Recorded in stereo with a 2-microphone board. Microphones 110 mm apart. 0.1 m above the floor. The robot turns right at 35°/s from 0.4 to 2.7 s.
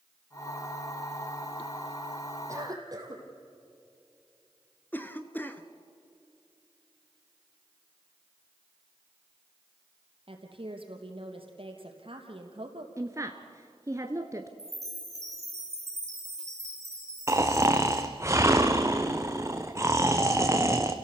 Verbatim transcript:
At the piers will be noticed bags of coffee and cocoa. In fact, he had looked at...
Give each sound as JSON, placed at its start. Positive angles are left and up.
{"t": 2.5, "sound": "a cough", "side_deg": -25, "distance_m": 4.5}
{"t": 4.9, "sound": "a cough", "side_deg": 20, "distance_m": 1.3}
{"t": 10.3, "sound": "a woman speaking", "side_deg": -55, "distance_m": 3.0}
{"t": 13.0, "sound": "a woman speaking", "side_deg": -30, "distance_m": 1.2}
{"t": 14.6, "sound": "a chime", "side_deg": -25, "distance_m": 1.9}
{"t": 17.3, "sound": "snoring", "side_deg": -25, "distance_m": 1.7}